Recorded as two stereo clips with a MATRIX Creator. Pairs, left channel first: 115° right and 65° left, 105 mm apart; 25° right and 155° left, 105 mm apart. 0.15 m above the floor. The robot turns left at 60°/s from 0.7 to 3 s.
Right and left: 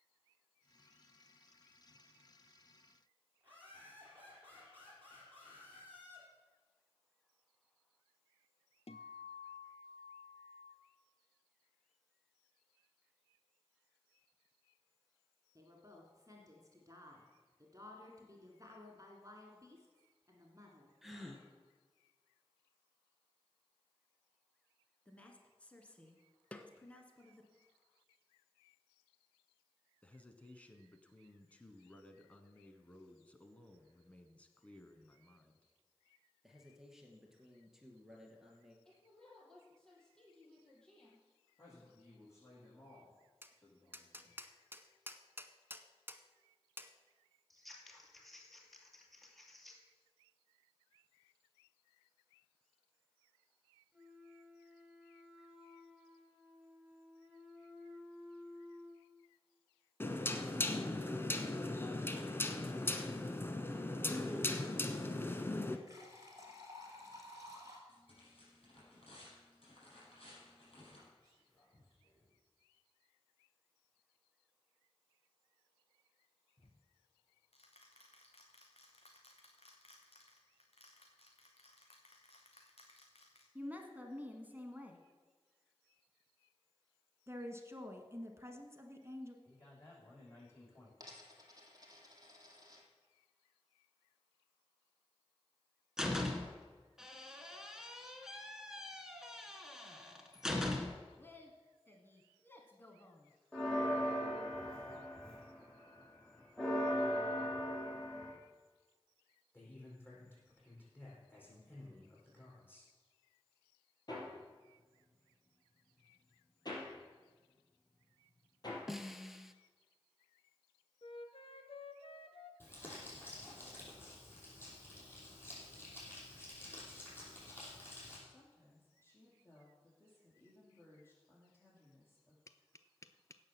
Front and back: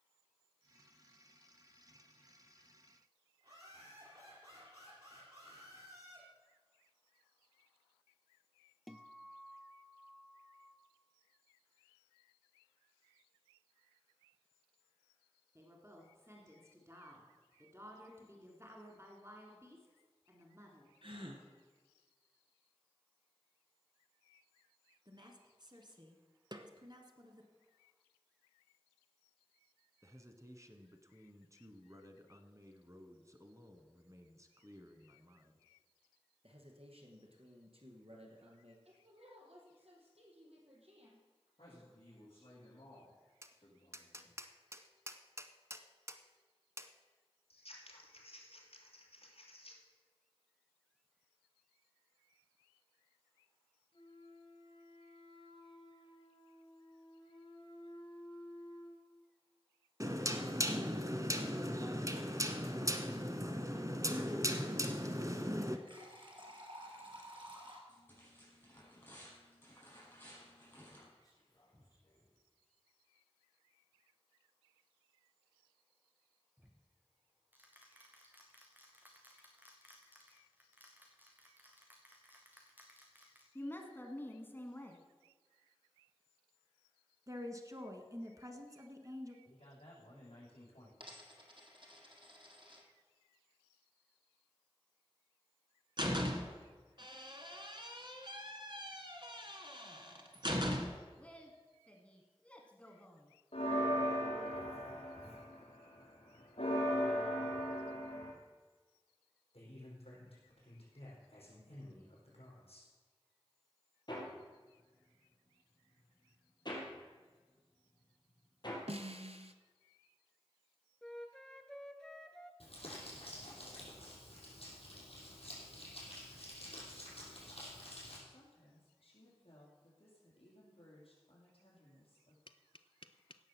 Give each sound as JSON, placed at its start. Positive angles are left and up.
{"t": 3.4, "sound": "laughter", "azimuth_deg": 135, "distance_m": 3.5}
{"t": 8.9, "sound": "a guitar", "azimuth_deg": -110, "distance_m": 0.8}
{"t": 15.6, "sound": "a woman speaking", "azimuth_deg": 105, "distance_m": 2.0}
{"t": 21.0, "sound": "a gasp", "azimuth_deg": 155, "distance_m": 1.9}
{"t": 25.1, "sound": "a woman speaking", "azimuth_deg": 175, "distance_m": 1.8}
{"t": 26.5, "sound": "a snare drum", "azimuth_deg": 175, "distance_m": 0.8}
{"t": 30.0, "sound": "a man speaking", "azimuth_deg": 180, "distance_m": 1.1}
{"t": 36.4, "sound": "a man speaking", "azimuth_deg": 155, "distance_m": 2.5}
{"t": 38.9, "sound": "a woman speaking", "azimuth_deg": 165, "distance_m": 4.0}
{"t": 41.6, "sound": "a man speaking", "azimuth_deg": -55, "distance_m": 6.5}
{"t": 43.4, "sound": "tapping", "azimuth_deg": 120, "distance_m": 0.7}
{"t": 47.5, "sound": "scissors", "azimuth_deg": -25, "distance_m": 2.0}
{"t": 53.9, "sound": "a flute", "azimuth_deg": -15, "distance_m": 3.0}
{"t": 60.0, "sound": "knocking", "azimuth_deg": -165, "distance_m": 0.9}
{"t": 65.9, "sound": "a running tap", "azimuth_deg": 125, "distance_m": 2.0}
{"t": 67.9, "sound": "tearing paper", "azimuth_deg": -90, "distance_m": 6.0}
{"t": 71.2, "sound": "whispering", "azimuth_deg": -75, "distance_m": 3.5}
{"t": 76.6, "sound": "ticking", "azimuth_deg": -130, "distance_m": 2.5}
{"t": 83.5, "sound": "a woman speaking", "azimuth_deg": 15, "distance_m": 1.4}
{"t": 87.3, "sound": "a woman speaking", "azimuth_deg": 120, "distance_m": 1.3}
{"t": 89.5, "sound": "a man speaking", "azimuth_deg": -50, "distance_m": 6.5}
{"t": 91.0, "sound": "a dropped coin", "azimuth_deg": 120, "distance_m": 2.0}
{"t": 96.0, "sound": "a door slam", "azimuth_deg": 150, "distance_m": 1.5}
{"t": 101.2, "sound": "a woman speaking", "azimuth_deg": -85, "distance_m": 1.2}
{"t": 103.5, "sound": "a bell", "azimuth_deg": -30, "distance_m": 2.5}
{"t": 109.5, "sound": "a man speaking", "azimuth_deg": -40, "distance_m": 6.0}
{"t": 114.1, "sound": "hammering", "azimuth_deg": -65, "distance_m": 3.5}
{"t": 118.9, "sound": "a snare drum", "azimuth_deg": 155, "distance_m": 0.6}
{"t": 121.0, "sound": "a flute", "azimuth_deg": -105, "distance_m": 0.9}
{"t": 122.6, "sound": "crumpling", "azimuth_deg": -45, "distance_m": 5.5}
{"t": 128.3, "sound": "a woman speaking", "azimuth_deg": -50, "distance_m": 5.0}
{"t": 132.5, "sound": "tapping", "azimuth_deg": -55, "distance_m": 0.5}